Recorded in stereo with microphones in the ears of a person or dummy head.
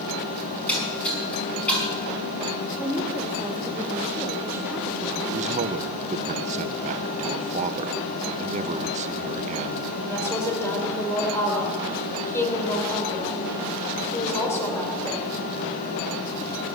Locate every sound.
0.5 s a splash: 5° left (ahead or behind), 5.5 m
2.8 s a woman speaking: 10° right (ahead or behind), 0.9 m
5.3 s a man speaking: 35° right (ahead or behind), 0.6 m
10.1 s a woman speaking: 15° left (ahead or behind), 3.5 m